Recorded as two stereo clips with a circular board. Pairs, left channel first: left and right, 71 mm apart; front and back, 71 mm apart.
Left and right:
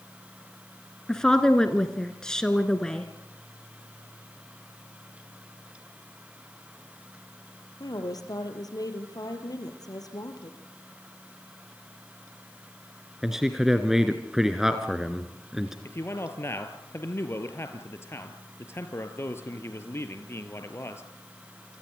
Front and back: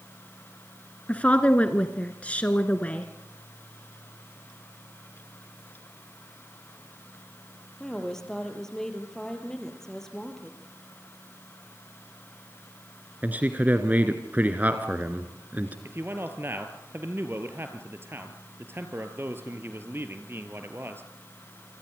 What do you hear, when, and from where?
1.1 s a woman speaking: 25° left, 1.4 m
7.8 s a woman speaking: 80° left, 3.5 m
13.2 s a man speaking: 165° right, 1.6 m
15.8 s a man speaking: 135° left, 2 m